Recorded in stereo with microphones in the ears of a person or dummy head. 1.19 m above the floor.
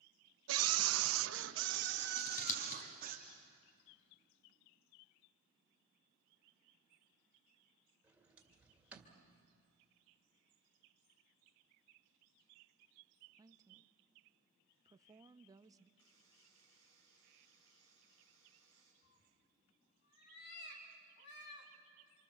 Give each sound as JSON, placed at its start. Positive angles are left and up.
{"t": 0.5, "sound": "a scream", "side_deg": -70, "distance_m": 0.9}
{"t": 2.2, "sound": "scissors", "side_deg": 55, "distance_m": 2.5}
{"t": 8.0, "sound": "a sliding door", "side_deg": -5, "distance_m": 2.5}
{"t": 13.4, "sound": "a woman speaking", "side_deg": -20, "distance_m": 0.6}
{"t": 16.0, "sound": "a buzzer", "side_deg": 25, "distance_m": 8.0}
{"t": 19.0, "sound": "a cat meowing", "side_deg": 70, "distance_m": 3.0}